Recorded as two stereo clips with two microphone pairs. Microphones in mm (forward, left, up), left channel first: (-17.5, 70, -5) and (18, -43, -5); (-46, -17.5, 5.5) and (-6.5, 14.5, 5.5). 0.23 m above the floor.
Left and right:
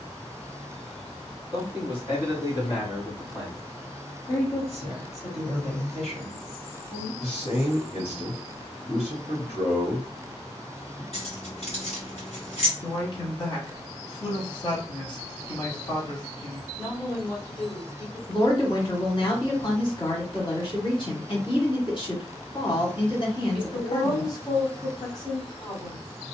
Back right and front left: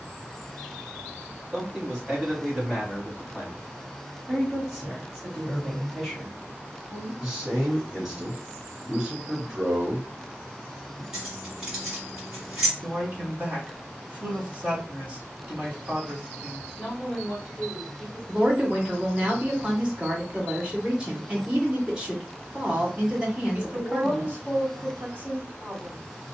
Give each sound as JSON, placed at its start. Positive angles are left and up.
{"t": 1.5, "sound": "a man speaking", "azimuth_deg": 110, "distance_m": 1.6}
{"t": 4.3, "sound": "a woman speaking", "azimuth_deg": 115, "distance_m": 2.5}
{"t": 7.2, "sound": "a man speaking", "azimuth_deg": 125, "distance_m": 2.5}
{"t": 11.1, "sound": "keys jangling", "azimuth_deg": 120, "distance_m": 2.5}
{"t": 12.8, "sound": "a man speaking", "azimuth_deg": 95, "distance_m": 1.7}
{"t": 16.8, "sound": "a woman speaking", "azimuth_deg": 150, "distance_m": 2.0}
{"t": 18.3, "sound": "a woman speaking", "azimuth_deg": 105, "distance_m": 1.8}
{"t": 23.6, "sound": "a woman speaking", "azimuth_deg": 85, "distance_m": 1.5}